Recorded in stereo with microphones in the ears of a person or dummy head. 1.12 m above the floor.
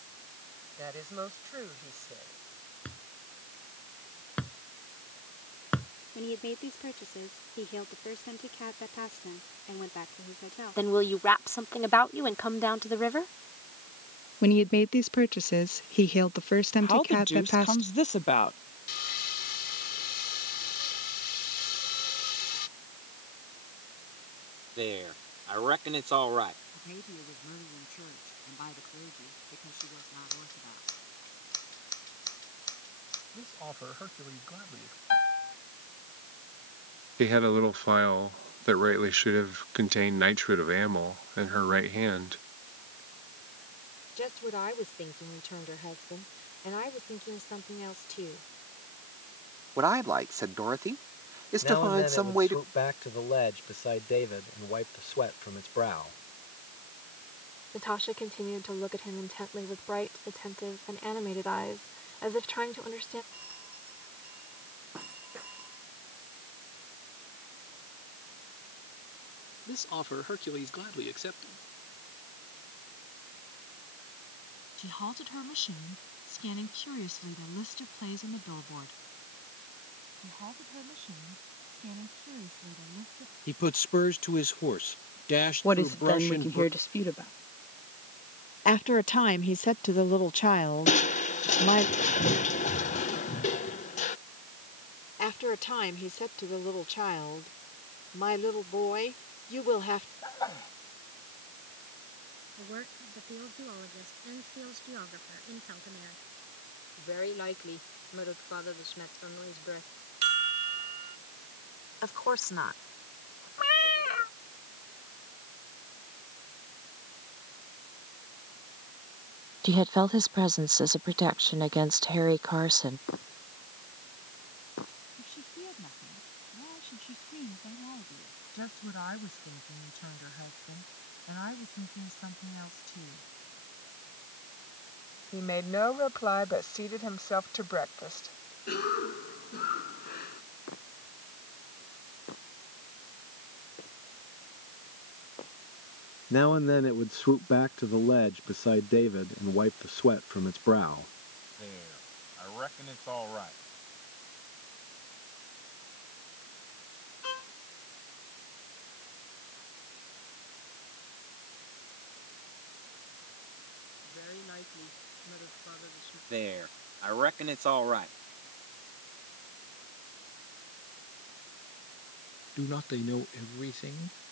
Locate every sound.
0.8 s a woman speaking: 20° right (ahead or behind)
2.9 s a thud: 5° left (ahead or behind)
6.2 s a woman speaking: 50° left (ahead or behind)
10.8 s a woman speaking: 10° left (ahead or behind)
14.4 s a woman speaking: 50° left (ahead or behind)
16.8 s a woman speaking: 35° left (ahead or behind)
18.9 s sawing: 55° left (ahead or behind)
24.8 s a man speaking: 35° right (ahead or behind)
26.7 s a woman speaking: 45° left (ahead or behind)
29.8 s scissors: 20° left (ahead or behind)
33.3 s a man speaking: 10° right (ahead or behind)
35.1 s a piano: 65° left (ahead or behind)
37.2 s a man speaking: 60° right (ahead or behind)
44.2 s a woman speaking: 45° left (ahead or behind)
49.8 s a man speaking: 20° right (ahead or behind)
51.6 s a man speaking: 45° left (ahead or behind)
57.7 s a woman speaking: 5° left (ahead or behind)
63.3 s a bell: 10° right (ahead or behind)
69.7 s a man speaking: 60° left (ahead or behind)
74.8 s a woman speaking: 75° left (ahead or behind)
80.2 s a woman speaking: 45° right (ahead or behind)
83.5 s a man speaking: 40° left (ahead or behind)
85.6 s a woman speaking: 20° left (ahead or behind)
88.7 s a woman speaking: 35° left (ahead or behind)
90.9 s crushing: 40° left (ahead or behind)
95.2 s a woman speaking: 45° left (ahead or behind)
100.2 s a sneeze: 20° left (ahead or behind)
102.6 s a woman speaking: 55° right (ahead or behind)
107.0 s a woman speaking: 85° left
110.2 s a chime: 35° right (ahead or behind)
112.0 s a woman speaking: 75° left (ahead or behind)
113.6 s a cat meowing: 50° left (ahead or behind)
119.6 s a woman speaking: 25° right (ahead or behind)
123.1 s footsteps: 65° left (ahead or behind); by 124.9 s 75° left (ahead or behind)
125.2 s a woman speaking: 40° left (ahead or behind)
128.5 s a woman speaking: 80° left
135.3 s a woman speaking: 20° left (ahead or behind)
138.7 s a cough: 50° left (ahead or behind)
140.7 s footsteps: 75° left (ahead or behind); by 145.5 s 35° left (ahead or behind)
146.3 s a man speaking: 65° left (ahead or behind)
151.6 s a man speaking: 5° left (ahead or behind)
157.2 s a violin: 85° left
164.0 s a woman speaking: 75° left (ahead or behind)
166.3 s a man speaking: 45° right (ahead or behind)
172.6 s a man speaking: 55° left (ahead or behind)